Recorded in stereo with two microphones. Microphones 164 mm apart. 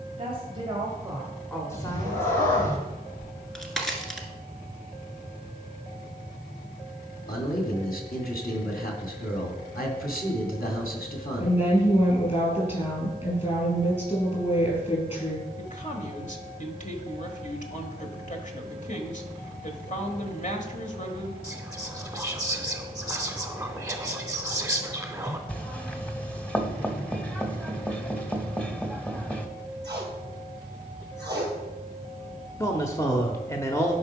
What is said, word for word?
Thus did all thought, all science, On leaving this interesting but hapless girl, I proceeded to the house of Stefani. And then he went without the town, and found in the midst of the way a fig tree. The communes, in taking refuge under the protection of the kings, had found them masters rather than... Calmness followed, and then all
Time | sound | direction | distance
0.2 | a woman speaking | 40° right (ahead or behind) | 2.5 m
1.7 | a cat meowing | 15° left (ahead or behind) | 3.5 m
3.2 | a crack | centre (ahead or behind) | 1.4 m
7.3 | a man speaking | 65° left (ahead or behind) | 2.5 m
11.4 | a woman speaking | 45° left (ahead or behind) | 4.5 m
15.6 | a man speaking | 50° left (ahead or behind) | 1.4 m
21.4 | whispering | 10° right (ahead or behind) | 0.9 m
25.5 | knocking | 10° left (ahead or behind) | 0.8 m
29.8 | tape being pulled | 25° right (ahead or behind) | 3 m
32.6 | a man speaking | 20° left (ahead or behind) | 0.9 m